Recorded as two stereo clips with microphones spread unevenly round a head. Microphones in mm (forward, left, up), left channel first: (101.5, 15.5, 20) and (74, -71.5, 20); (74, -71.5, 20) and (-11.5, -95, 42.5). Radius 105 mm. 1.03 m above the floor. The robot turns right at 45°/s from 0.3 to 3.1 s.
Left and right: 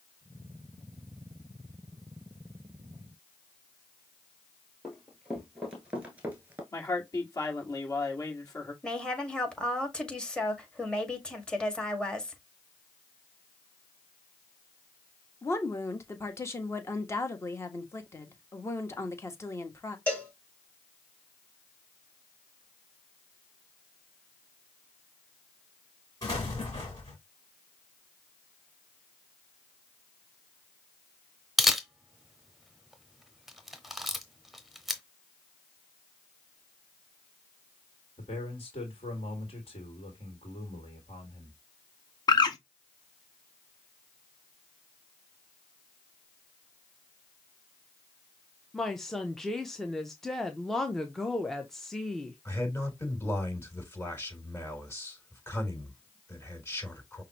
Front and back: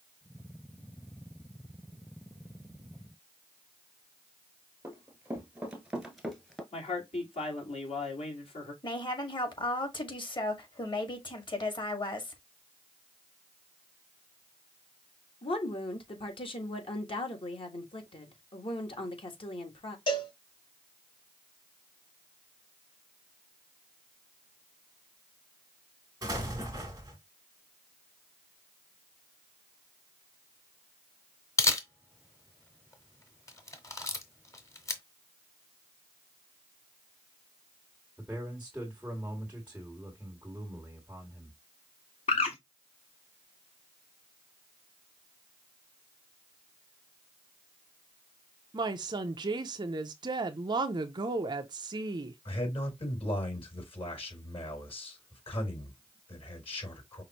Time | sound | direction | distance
4.8 | running footsteps | 160° left | 1.3 m
6.7 | a man speaking | 20° left | 2 m
8.8 | a woman speaking | 10° right | 1.9 m
15.4 | a woman speaking | 10° left | 1.5 m
20.1 | a cowbell | straight ahead | 4 m
26.2 | an explosion | 135° left | 1.5 m
31.6 | a camera shutter | 20° right | 0.8 m
38.2 | a man speaking | 115° left | 1.7 m
42.3 | a bird | 45° left | 0.7 m
48.7 | a woman speaking | 160° left | 0.5 m
52.5 | a man speaking | 10° left | 4 m